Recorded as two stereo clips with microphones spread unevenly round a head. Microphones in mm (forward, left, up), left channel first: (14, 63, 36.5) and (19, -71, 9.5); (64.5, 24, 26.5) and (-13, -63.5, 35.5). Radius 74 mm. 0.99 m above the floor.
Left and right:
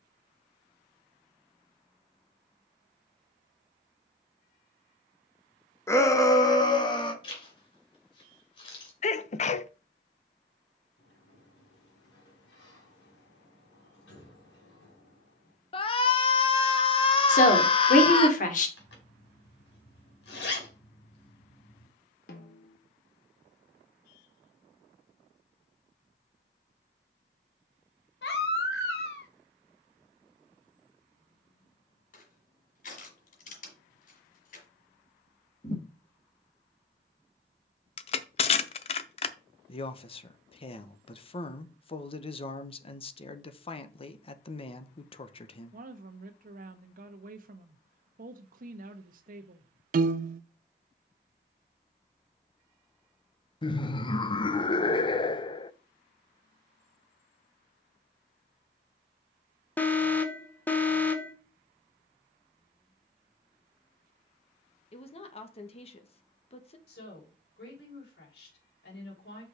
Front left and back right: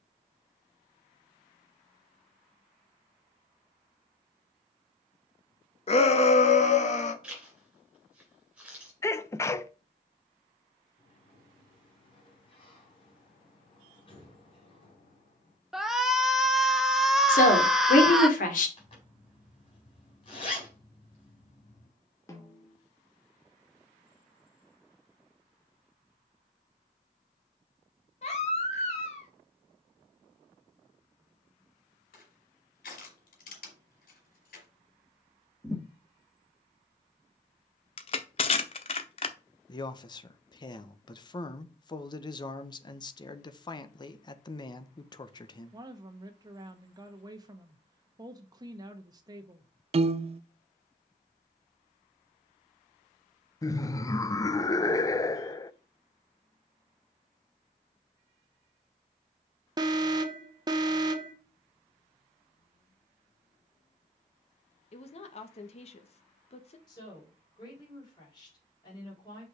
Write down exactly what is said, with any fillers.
So, greatly refreshed. The officer, pale but firm, folded his arms and stared defiantly at the man who tortured him. One of them ripped around and got away from him, bolted clean out of the stable. It was not ostentatious, but so greatly refreshed, and in a quiet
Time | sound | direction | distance
5.9 | a shout | 20° left | 1.4 m
7.2 | a zipper | 145° left | 3 m
9.0 | a sneeze | 95° left | 0.7 m
11.0 | a sliding door | 105° left | 4 m
15.7 | a shout | 135° left | 0.8 m
17.3 | a woman speaking | 60° left | 2.5 m
18.8 | a zipper | 100° left | 4 m
22.3 | a snare drum | 115° left | 1.7 m
28.2 | a baby crying | 90° left | 1.7 m
32.1 | crushing | 65° left | 4.5 m
35.6 | a thud | 135° left | 3 m
38.0 | crushing | 95° left | 0.7 m
39.7 | a man speaking | 55° left | 0.9 m
45.7 | a woman speaking | 70° right | 0.9 m
49.9 | a piano | 95° right | 0.5 m
53.6 | laughter | 50° left | 0.7 m
59.8 | an alarm | 175° left | 0.9 m
64.9 | a woman speaking | 45° left | 1.3 m
66.9 | a woman speaking | 110° left | 4 m